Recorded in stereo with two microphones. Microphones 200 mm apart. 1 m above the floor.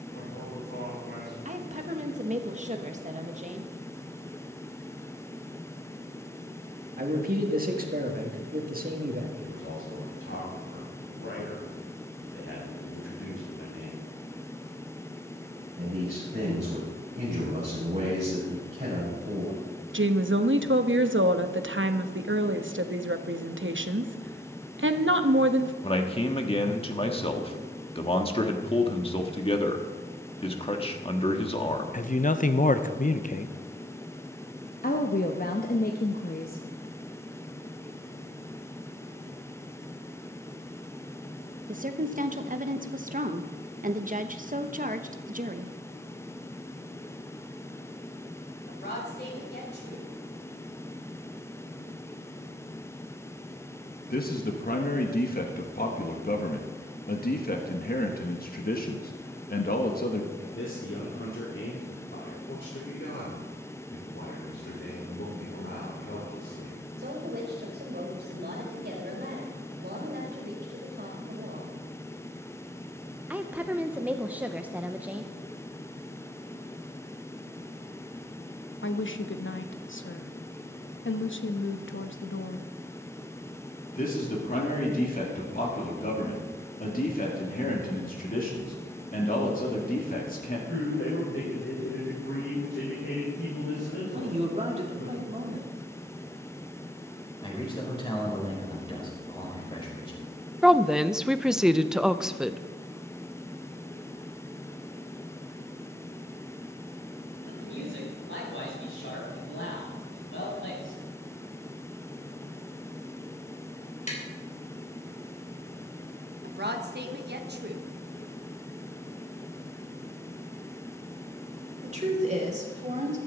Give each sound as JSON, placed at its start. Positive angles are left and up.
{"t": 0.1, "sound": "a man speaking", "side_deg": 60, "distance_m": 7.5}
{"t": 1.4, "sound": "a woman speaking", "side_deg": -35, "distance_m": 1.4}
{"t": 7.0, "sound": "a man speaking", "side_deg": -45, "distance_m": 2.0}
{"t": 9.4, "sound": "a man speaking", "side_deg": 85, "distance_m": 6.5}
{"t": 15.8, "sound": "a man speaking", "side_deg": -40, "distance_m": 5.0}
{"t": 19.9, "sound": "a woman speaking", "side_deg": -75, "distance_m": 0.9}
{"t": 25.8, "sound": "a man speaking", "side_deg": 30, "distance_m": 1.4}
{"t": 31.9, "sound": "a man speaking", "side_deg": 40, "distance_m": 0.7}
{"t": 34.8, "sound": "a woman speaking", "side_deg": 50, "distance_m": 0.8}
{"t": 41.7, "sound": "a woman speaking", "side_deg": -40, "distance_m": 0.9}
{"t": 48.7, "sound": "a woman speaking", "side_deg": 60, "distance_m": 5.5}
{"t": 54.1, "sound": "a man speaking", "side_deg": 50, "distance_m": 1.3}
{"t": 60.4, "sound": "a man speaking", "side_deg": 85, "distance_m": 2.5}
{"t": 62.5, "sound": "a man speaking", "side_deg": 70, "distance_m": 3.5}
{"t": 67.0, "sound": "a woman speaking", "side_deg": -55, "distance_m": 5.5}
{"t": 73.3, "sound": "a woman speaking", "side_deg": -10, "distance_m": 0.7}
{"t": 78.8, "sound": "a woman speaking", "side_deg": 75, "distance_m": 0.9}
{"t": 84.0, "sound": "a man speaking", "side_deg": 45, "distance_m": 2.5}
{"t": 90.7, "sound": "a man speaking", "side_deg": 75, "distance_m": 5.0}
{"t": 94.1, "sound": "a man speaking", "side_deg": -35, "distance_m": 2.0}
{"t": 97.4, "sound": "a man speaking", "side_deg": 25, "distance_m": 4.5}
{"t": 100.6, "sound": "a woman speaking", "side_deg": -5, "distance_m": 0.5}
{"t": 107.4, "sound": "a man speaking", "side_deg": 85, "distance_m": 6.5}
{"t": 114.1, "sound": "tapping", "side_deg": 35, "distance_m": 3.0}
{"t": 116.4, "sound": "a woman speaking", "side_deg": -55, "distance_m": 1.3}
{"t": 121.8, "sound": "a woman speaking", "side_deg": -35, "distance_m": 3.0}